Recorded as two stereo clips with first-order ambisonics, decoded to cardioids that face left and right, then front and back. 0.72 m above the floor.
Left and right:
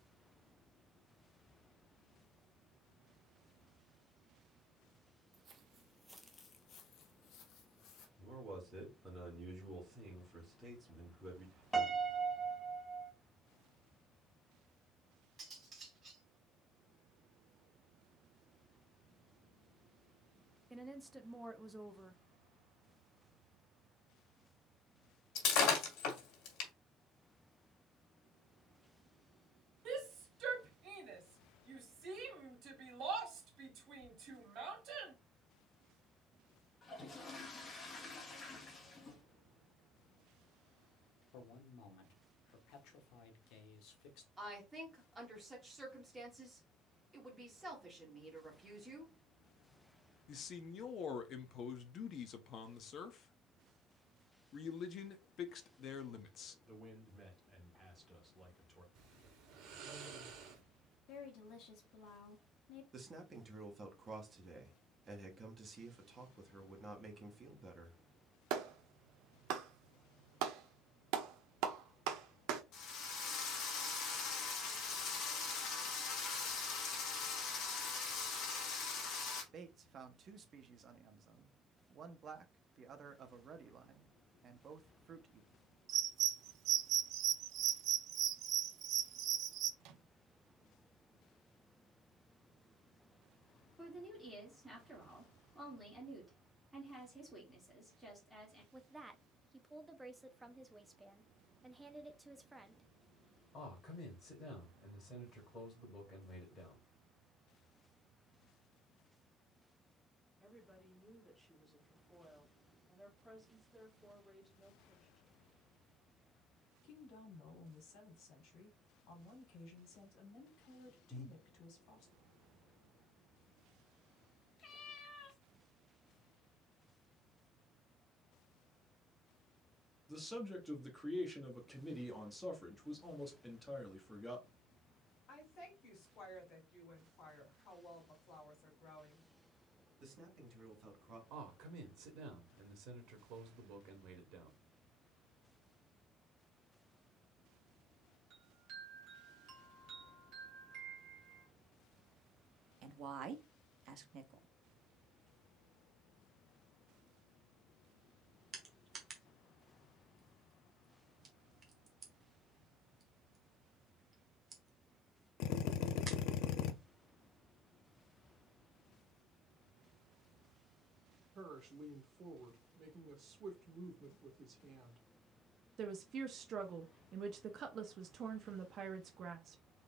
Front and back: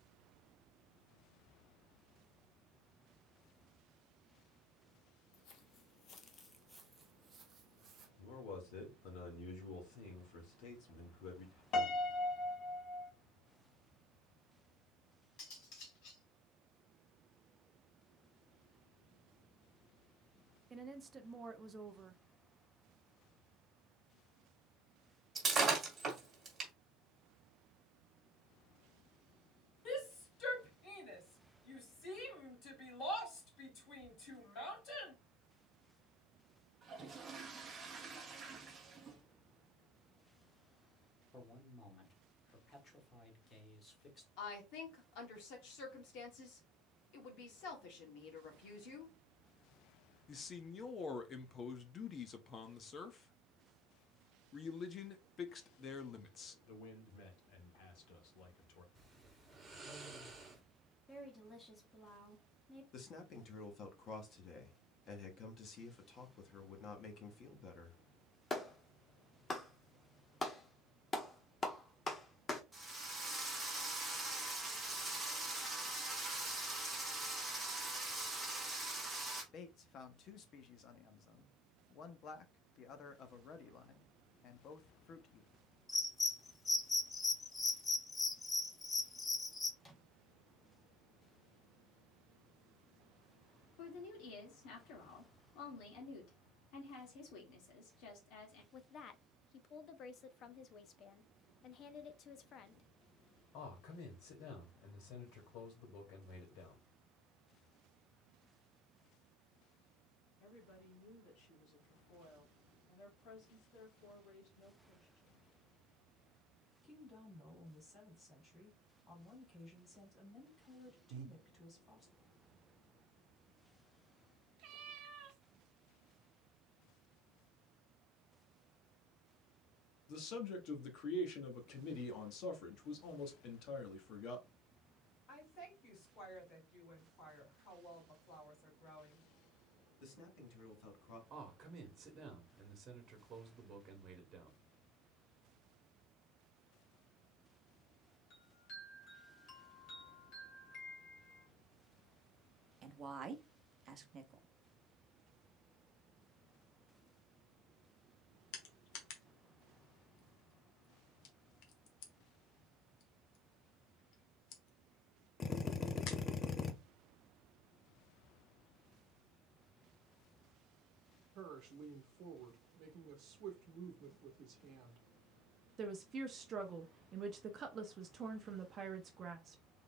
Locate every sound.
5.3 s footsteps: 30° right, 1.3 m; by 8.1 s 125° left, 1.9 m
8.2 s a man speaking: 5° right, 1.9 m
11.7 s a piano: 5° right, 0.9 m
15.4 s cutlery clinking: 15° right, 2.5 m
20.7 s a woman speaking: 160° right, 0.5 m
25.4 s breaking glass: 105° left, 1.7 m
29.9 s a shout: 45° right, 2 m
36.8 s a toilet flushing: 135° left, 1.0 m
41.3 s a man speaking: 70° left, 1.4 m
44.4 s a woman speaking: 10° right, 2 m
50.3 s a man speaking: 50° left, 0.7 m
56.7 s a man speaking: 5° right, 1.7 m
59.0 s snoring: 110° right, 2 m
61.1 s a woman speaking: 80° left, 1.6 m
62.9 s a man speaking: 30° right, 1.2 m
68.5 s a clap: 70° right, 0.8 m
72.7 s a drill: 90° left, 1.6 m
79.5 s a man speaking: 40° right, 0.8 m
85.9 s a bird: 70° right, 0.6 m
89.8 s a microwave: 80° right, 0.7 m
93.8 s a woman speaking: 5° right, 2 m
98.7 s a woman speaking: 10° right, 0.6 m
103.5 s a man speaking: 25° left, 2 m
110.4 s a woman speaking: 5° left, 1.9 m
116.8 s a woman speaking: 70° left, 2 m
121.1 s breathing: straight behind, 0.9 m
124.6 s a cat meowing: 145° left, 1.0 m
130.1 s a man speaking: straight ahead, 1.1 m
135.3 s a woman speaking: 45° left, 2.5 m
140.0 s a man speaking: 35° right, 2.5 m
141.3 s a man speaking: 120° right, 1.3 m
148.3 s a chime: 45° right, 1.6 m
152.8 s a woman speaking: 125° right, 0.8 m
158.5 s crushing: 25° right, 1.1 m
165.4 s a drill: 70° left, 0.5 m
171.3 s a woman speaking: 145° right, 0.9 m
175.8 s a woman speaking: 130° right, 0.6 m